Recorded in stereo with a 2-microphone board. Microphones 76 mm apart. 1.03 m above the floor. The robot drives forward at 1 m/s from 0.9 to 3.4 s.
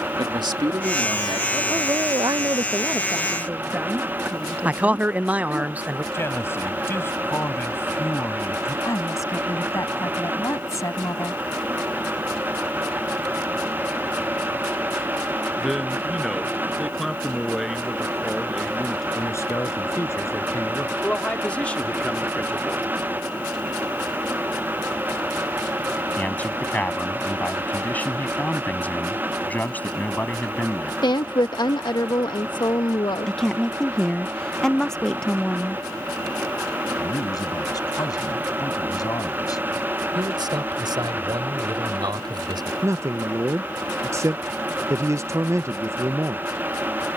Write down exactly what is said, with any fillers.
As we speedily learn that... Oh, well, I noticed a lot of things being done. I caught her in my arms and with jealousy, discord and fury. I must get rid of that couple at once, said Mother. Then, you know, they clamped them away with a cord and linked in the skeleton features they came with. Well, a high position would come preferable. He entered the cavern, and by the condition he found things in, judged that nobody had been there. And with unutterable and solemn woe. I can't make them hear, and must wait till morning. News about his cousin opened his arms. He would stop beside one little knot of business. Nothing, my lord, except that he is tormented with remorse.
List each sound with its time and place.
0.2 s a man speaking: 75° right (ahead or behind); by 2.7 s 45° right (ahead or behind)
1.7 s a woman speaking: 40° right (ahead or behind); by 5.7 s 25° right (ahead or behind)
4.7 s a man speaking: 20° right (ahead or behind)
6.1 s a man speaking: 35° left (ahead or behind)
8.8 s a woman speaking: 45° left (ahead or behind)
15.6 s a man speaking: centre (ahead or behind)
19.1 s a man speaking: 40° left (ahead or behind)
21.0 s a man speaking: 20° left (ahead or behind)
26.2 s a man speaking: 20° left (ahead or behind)
31.0 s a woman speaking: 75° left (ahead or behind)
33.3 s a woman speaking: 5° left (ahead or behind)
37.0 s a man speaking: 55° left (ahead or behind)
40.1 s a man speaking: 70° right (ahead or behind)
42.8 s a man speaking: 40° right (ahead or behind)